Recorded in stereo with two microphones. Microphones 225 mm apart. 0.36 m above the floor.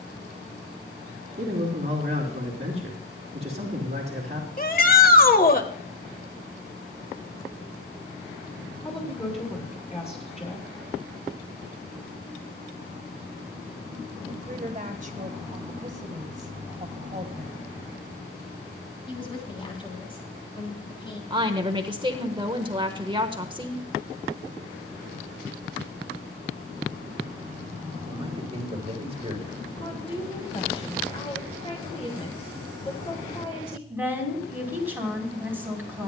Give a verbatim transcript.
Even looking all around for an adventure, which is something you like to have happen. No! How about we go to work? Asked Jack. Your natural publicities of Aldrin. He was with me afterwards. From the pain. I never make a statement, though, until after the autopsy. I think of it here. What do you mention? I frankly admit the propriety. Then Yuki-chan wrestled close.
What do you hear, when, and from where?
1.4 s a man speaking: 30° right (ahead or behind), 3.5 m
4.6 s a shout: 40° left (ahead or behind), 1.3 m
8.8 s a woman speaking: 30° left (ahead or behind), 6.5 m
14.3 s a woman speaking: 35° right (ahead or behind), 1.6 m
19.1 s a woman speaking: 25° left (ahead or behind), 3 m
21.3 s a woman speaking: 20° right (ahead or behind), 1.1 m
28.1 s a man speaking: 25° right (ahead or behind), 1.8 m
29.7 s a woman speaking: 25° left (ahead or behind), 1.8 m
33.9 s a woman speaking: 10° right (ahead or behind), 3 m